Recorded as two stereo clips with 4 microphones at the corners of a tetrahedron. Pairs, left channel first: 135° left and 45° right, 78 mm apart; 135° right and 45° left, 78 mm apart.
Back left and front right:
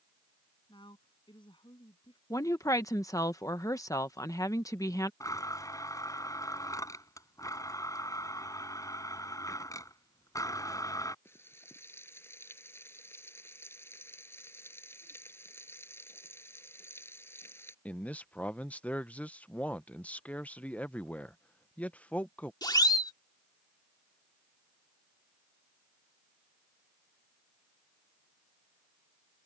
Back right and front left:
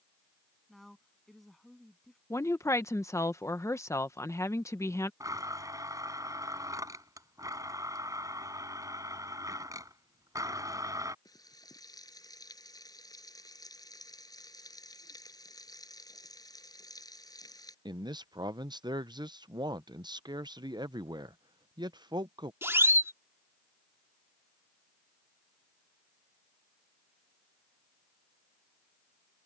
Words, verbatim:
Now, it is a wholly different. One who prides himself or herself on having to be hand. In this province there exists want and scarcity everywhere, yet folk go.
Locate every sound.
0.7 s a woman speaking: 140° left
2.3 s a woman speaking: 175° left
5.2 s a blender: 90° left
11.2 s frying: 165° right
17.9 s a man speaking: 65° left
22.6 s a siren: 100° left